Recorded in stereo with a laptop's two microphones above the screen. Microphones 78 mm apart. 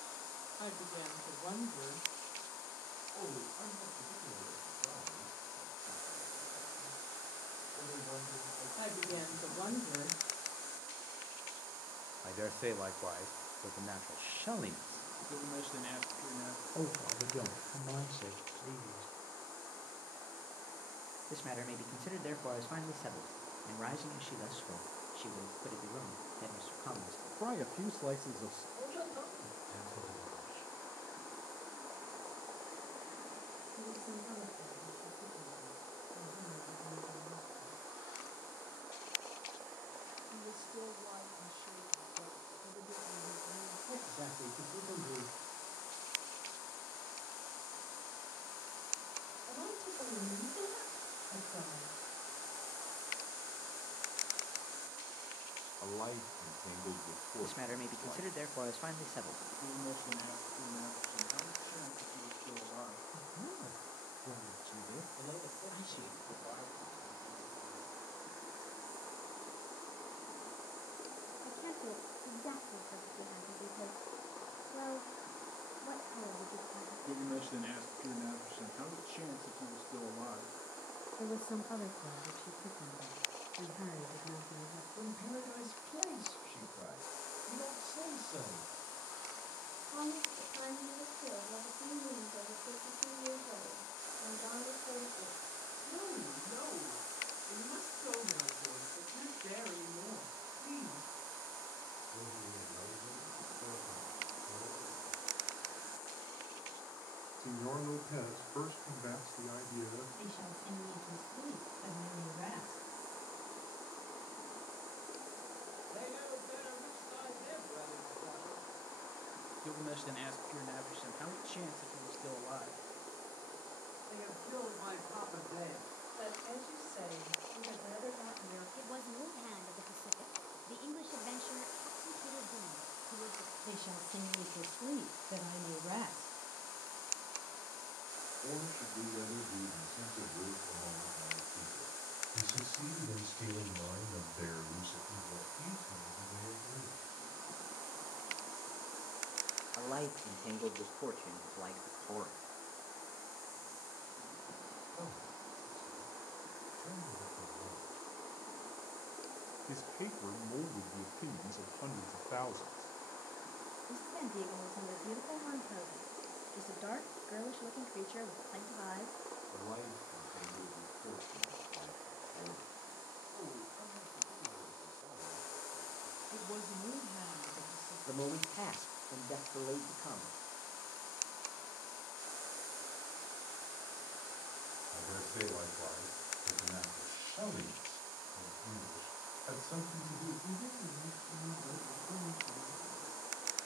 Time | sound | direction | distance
0.6 | a woman speaking | 75° left (ahead or behind) | 1.0 m
3.1 | a man speaking | 20° right (ahead or behind) | 1.7 m
8.8 | a woman speaking | 80° left | 1.7 m
12.2 | a man speaking | 25° right (ahead or behind) | 0.5 m
15.3 | a man speaking | 10° right (ahead or behind) | 0.9 m
16.8 | a man speaking | 15° left (ahead or behind) | 0.8 m
21.3 | a man speaking | 5° right (ahead or behind) | 0.7 m
27.4 | a man speaking | 10° right (ahead or behind) | 0.5 m
28.8 | a man speaking | 20° right (ahead or behind) | 3 m
33.8 | a woman speaking | 25° right (ahead or behind) | 1.5 m
40.3 | a woman speaking | 70° right (ahead or behind) | 0.8 m
43.9 | a man speaking | 70° right (ahead or behind) | 1.3 m
49.5 | a woman speaking | 5° left (ahead or behind) | 3.5 m
55.8 | a man speaking | 55° left (ahead or behind) | 0.6 m
57.4 | a man speaking | centre (ahead or behind) | 0.6 m
59.6 | a man speaking | 45° left (ahead or behind) | 1.0 m
63.1 | a woman speaking | 65° left (ahead or behind) | 0.6 m
65.2 | a man speaking | 70° left (ahead or behind) | 1.8 m
71.4 | a woman speaking | 40° left (ahead or behind) | 1.0 m
77.1 | a man speaking | 10° right (ahead or behind) | 0.9 m
81.2 | a woman speaking | 15° left (ahead or behind) | 1.1 m
85.0 | a man speaking | centre (ahead or behind) | 1.7 m
89.9 | a woman speaking | 35° right (ahead or behind) | 2.5 m
95.8 | a woman speaking | 15° right (ahead or behind) | 2.5 m
102.1 | a man speaking | 55° right (ahead or behind) | 1.9 m
107.4 | a man speaking | 55° left (ahead or behind) | 1.6 m
110.2 | a woman speaking | 10° right (ahead or behind) | 3 m
115.9 | a woman speaking | 5° left (ahead or behind) | 3.5 m
119.6 | a man speaking | 5° left (ahead or behind) | 0.7 m
124.1 | a man speaking | 40° right (ahead or behind) | 2.5 m
126.2 | a woman speaking | 5° left (ahead or behind) | 3 m
128.8 | a woman speaking | 15° right (ahead or behind) | 0.7 m
133.7 | a woman speaking | 70° right (ahead or behind) | 0.9 m
138.4 | a man speaking | 35° right (ahead or behind) | 2.5 m
142.3 | a man speaking | 25° right (ahead or behind) | 3 m
145.1 | a man speaking | 20° left (ahead or behind) | 2.5 m
149.8 | a man speaking | 5° left (ahead or behind) | 0.9 m
154.9 | a man speaking | 20° right (ahead or behind) | 3 m
159.7 | a man speaking | 40° left (ahead or behind) | 0.8 m
163.9 | a woman speaking | 10° left (ahead or behind) | 1.2 m
169.5 | a man speaking | 50° left (ahead or behind) | 1.3 m
173.3 | a man speaking | 60° right (ahead or behind) | 1.3 m
176.3 | a woman speaking | 20° left (ahead or behind) | 1.0 m
178.1 | a man speaking | 40° left (ahead or behind) | 0.8 m
184.9 | a man speaking | 50° right (ahead or behind) | 3 m
190.4 | a woman speaking | 60° right (ahead or behind) | 2.5 m